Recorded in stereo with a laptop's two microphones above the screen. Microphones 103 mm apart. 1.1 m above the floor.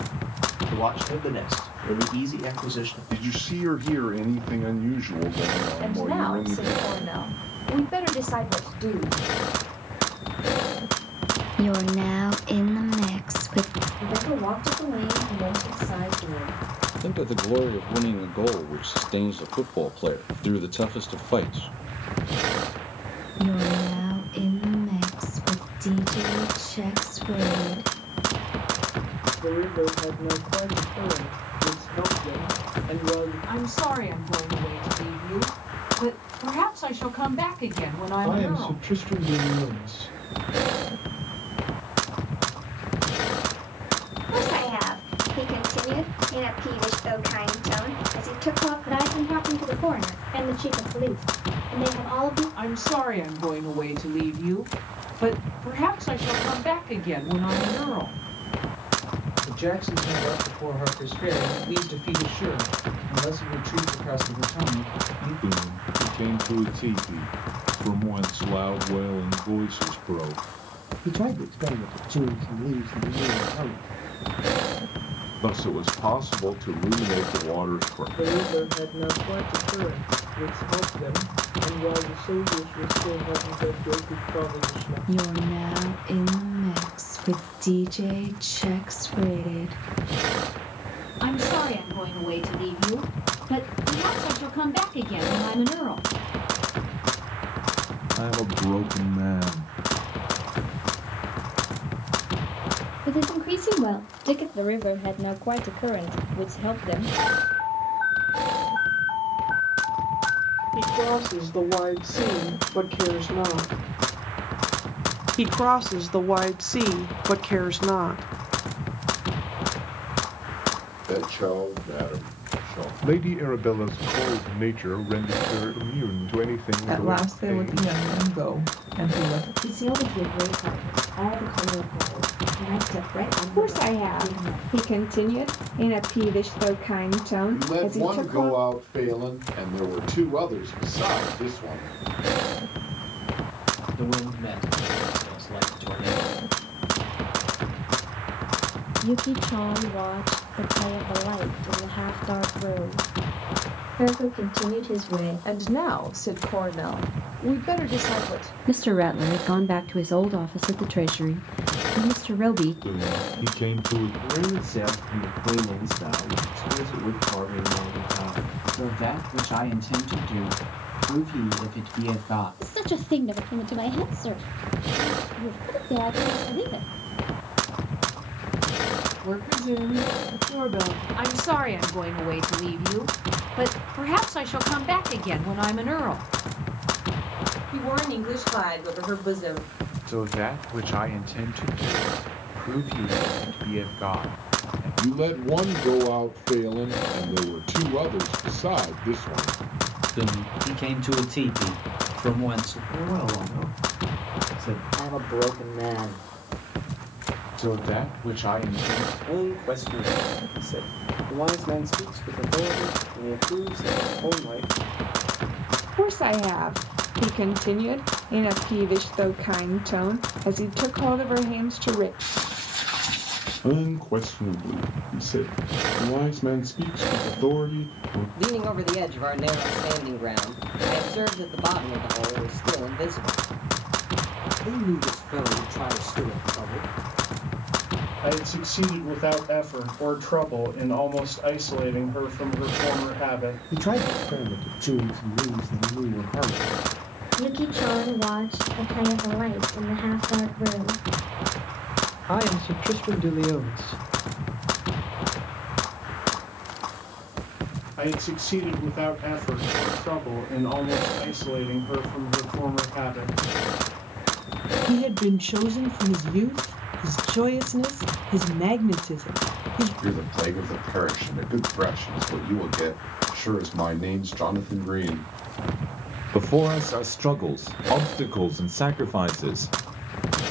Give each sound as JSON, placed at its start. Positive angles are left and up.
{"t": 0.7, "sound": "a man speaking", "side_deg": 80, "distance_m": 1.9}
{"t": 3.1, "sound": "a man speaking", "side_deg": -40, "distance_m": 0.8}
{"t": 5.8, "sound": "a woman speaking", "side_deg": 10, "distance_m": 1.2}
{"t": 11.6, "sound": "a woman speaking", "side_deg": 5, "distance_m": 0.6}
{"t": 14.0, "sound": "a woman speaking", "side_deg": 15, "distance_m": 2.5}
{"t": 17.0, "sound": "a man speaking", "side_deg": 65, "distance_m": 0.5}
{"t": 23.4, "sound": "a woman speaking", "side_deg": 0, "distance_m": 0.6}
{"t": 29.4, "sound": "a woman speaking", "side_deg": 70, "distance_m": 1.3}
{"t": 33.5, "sound": "a woman speaking", "side_deg": 30, "distance_m": 1.9}
{"t": 38.2, "sound": "a man speaking", "side_deg": -60, "distance_m": 1.5}
{"t": 44.3, "sound": "a woman speaking", "side_deg": -5, "distance_m": 1.9}
{"t": 48.9, "sound": "a woman speaking", "side_deg": 10, "distance_m": 0.9}
{"t": 52.6, "sound": "a woman speaking", "side_deg": 5, "distance_m": 1.5}
{"t": 59.5, "sound": "a woman speaking", "side_deg": 15, "distance_m": 2.5}
{"t": 65.4, "sound": "a man speaking", "side_deg": -50, "distance_m": 0.5}
{"t": 71.0, "sound": "a man speaking", "side_deg": -50, "distance_m": 0.6}
{"t": 75.4, "sound": "a man speaking", "side_deg": 40, "distance_m": 0.5}
{"t": 78.2, "sound": "a woman speaking", "side_deg": 70, "distance_m": 1.1}
{"t": 85.1, "sound": "a woman speaking", "side_deg": 0, "distance_m": 0.6}
{"t": 91.2, "sound": "a woman speaking", "side_deg": 65, "distance_m": 1.3}
{"t": 98.2, "sound": "a man speaking", "side_deg": -30, "distance_m": 0.6}
{"t": 103.1, "sound": "a woman speaking", "side_deg": 60, "distance_m": 1.2}
{"t": 104.5, "sound": "a woman speaking", "side_deg": 75, "distance_m": 0.6}
{"t": 107.2, "sound": "an alarm", "side_deg": -10, "distance_m": 1.8}
{"t": 110.8, "sound": "a woman speaking", "side_deg": 10, "distance_m": 1.9}
{"t": 115.4, "sound": "a woman speaking", "side_deg": -5, "distance_m": 0.7}
{"t": 121.1, "sound": "a man speaking", "side_deg": -40, "distance_m": 2.0}
{"t": 123.0, "sound": "a man speaking", "side_deg": 15, "distance_m": 0.5}
{"t": 126.9, "sound": "a woman speaking", "side_deg": -30, "distance_m": 0.8}
{"t": 129.6, "sound": "a woman speaking", "side_deg": 20, "distance_m": 2.5}
{"t": 133.6, "sound": "a woman speaking", "side_deg": 60, "distance_m": 0.7}
{"t": 137.5, "sound": "a man speaking", "side_deg": -45, "distance_m": 1.7}
{"t": 144.0, "sound": "a man speaking", "side_deg": 50, "distance_m": 1.5}
{"t": 149.0, "sound": "a woman speaking", "side_deg": 50, "distance_m": 0.6}
{"t": 154.0, "sound": "a woman speaking", "side_deg": -10, "distance_m": 1.2}
{"t": 155.4, "sound": "a woman speaking", "side_deg": 30, "distance_m": 0.8}
{"t": 158.7, "sound": "a woman speaking", "side_deg": -15, "distance_m": 0.6}
{"t": 162.8, "sound": "a man speaking", "side_deg": 45, "distance_m": 0.8}
{"t": 164.2, "sound": "a man speaking", "side_deg": 25, "distance_m": 1.0}
{"t": 168.7, "sound": "a man speaking", "side_deg": 70, "distance_m": 2.0}
{"t": 172.6, "sound": "a woman speaking", "side_deg": 65, "distance_m": 0.8}
{"t": 179.2, "sound": "a woman speaking", "side_deg": -50, "distance_m": 1.0}
{"t": 181.2, "sound": "a woman speaking", "side_deg": -5, "distance_m": 0.7}
{"t": 187.7, "sound": "a woman speaking", "side_deg": 30, "distance_m": 1.7}
{"t": 190.1, "sound": "a man speaking", "side_deg": -15, "distance_m": 0.6}
{"t": 195.0, "sound": "a man speaking", "side_deg": -80, "distance_m": 0.7}
{"t": 200.2, "sound": "a man speaking", "side_deg": -5, "distance_m": 0.9}
{"t": 202.9, "sound": "a man speaking", "side_deg": -45, "distance_m": 2.5}
{"t": 204.9, "sound": "a man speaking", "side_deg": 5, "distance_m": 2.0}
{"t": 207.6, "sound": "a man speaking", "side_deg": 55, "distance_m": 1.1}
{"t": 209.3, "sound": "a man speaking", "side_deg": -35, "distance_m": 1.8}
{"t": 216.0, "sound": "a woman speaking", "side_deg": -55, "distance_m": 0.7}
{"t": 222.2, "sound": "crumpling", "side_deg": -45, "distance_m": 2.0}
{"t": 223.6, "sound": "a man speaking", "side_deg": 60, "distance_m": 0.7}
{"t": 228.4, "sound": "a man speaking", "side_deg": -60, "distance_m": 0.8}
{"t": 234.6, "sound": "a man speaking", "side_deg": -5, "distance_m": 1.6}
{"t": 238.2, "sound": "a man speaking", "side_deg": 60, "distance_m": 1.6}
{"t": 243.7, "sound": "a man speaking", "side_deg": 25, "distance_m": 0.9}
{"t": 247.4, "sound": "a woman speaking", "side_deg": -15, "distance_m": 1.6}
{"t": 252.3, "sound": "a man speaking", "side_deg": 15, "distance_m": 0.8}
{"t": 258.0, "sound": "a man speaking", "side_deg": 20, "distance_m": 2.5}
{"t": 264.9, "sound": "a woman speaking", "side_deg": -65, "distance_m": 0.5}
{"t": 270.0, "sound": "a man speaking", "side_deg": -45, "distance_m": 2.0}
{"t": 276.4, "sound": "a man speaking", "side_deg": -25, "distance_m": 0.5}